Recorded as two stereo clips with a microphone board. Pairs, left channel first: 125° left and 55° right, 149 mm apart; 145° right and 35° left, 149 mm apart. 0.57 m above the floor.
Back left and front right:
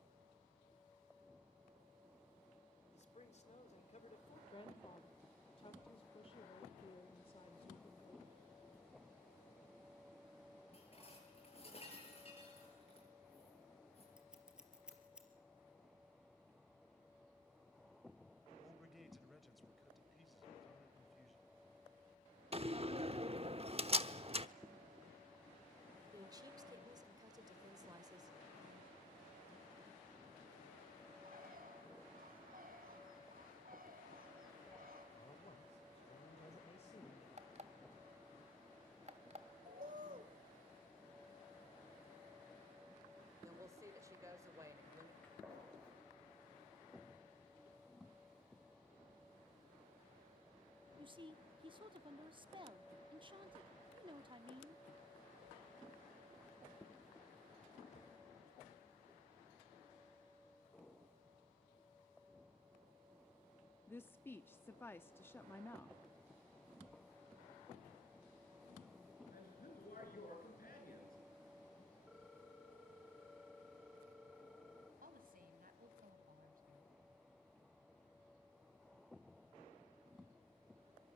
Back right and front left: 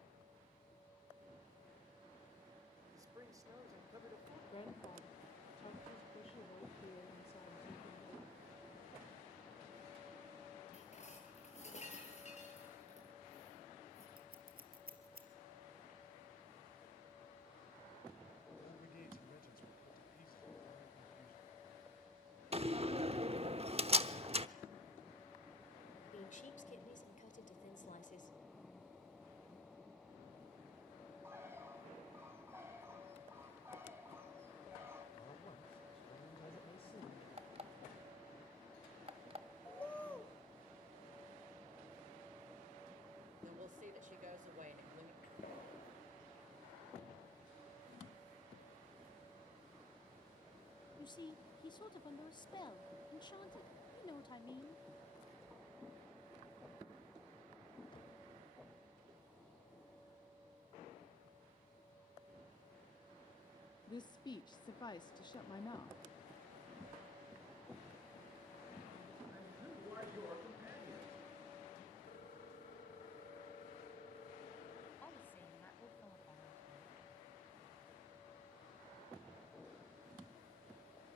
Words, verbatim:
Spring snows have covered a foot. Grandfather tucked his bushy white beard inside his open door. Sheep's kidneys and cut into thin slices. All at once, strange as it may seem. Then we'll see that she goes away in a blink. You see, he's sort of under a spell, enchanted. You know what I mean? This speech sufficed to shut my mouth.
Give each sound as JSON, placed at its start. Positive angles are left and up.
{"t": 2.9, "sound": "a man speaking", "azimuth_deg": 95, "distance_m": 2.5}
{"t": 4.5, "sound": "a woman speaking", "azimuth_deg": 170, "distance_m": 1.8}
{"t": 10.7, "sound": "dishes clattering", "azimuth_deg": 170, "distance_m": 9.0}
{"t": 14.2, "sound": "scissors", "azimuth_deg": 30, "distance_m": 3.5}
{"t": 18.6, "sound": "a man speaking", "azimuth_deg": -145, "distance_m": 2.5}
{"t": 22.5, "sound": "a door slam", "azimuth_deg": -10, "distance_m": 0.9}
{"t": 26.1, "sound": "a woman speaking", "azimuth_deg": -120, "distance_m": 2.0}
{"t": 31.2, "sound": "a bird", "azimuth_deg": -40, "distance_m": 4.0}
{"t": 35.2, "sound": "a man speaking", "azimuth_deg": 165, "distance_m": 2.0}
{"t": 37.4, "sound": "an alarm clock", "azimuth_deg": -15, "distance_m": 1.3}
{"t": 39.6, "sound": "a bird", "azimuth_deg": -65, "distance_m": 3.0}
{"t": 43.4, "sound": "a woman speaking", "azimuth_deg": 10, "distance_m": 2.5}
{"t": 45.2, "sound": "a gunshot", "azimuth_deg": -155, "distance_m": 8.0}
{"t": 51.0, "sound": "a woman speaking", "azimuth_deg": -100, "distance_m": 1.2}
{"t": 57.9, "sound": "knocking", "azimuth_deg": 160, "distance_m": 3.0}
{"t": 63.9, "sound": "a woman speaking", "azimuth_deg": -175, "distance_m": 0.8}
{"t": 69.3, "sound": "a man speaking", "azimuth_deg": 105, "distance_m": 9.0}
{"t": 72.1, "sound": "a ringtone", "azimuth_deg": -145, "distance_m": 2.0}
{"t": 75.0, "sound": "a woman speaking", "azimuth_deg": -70, "distance_m": 3.5}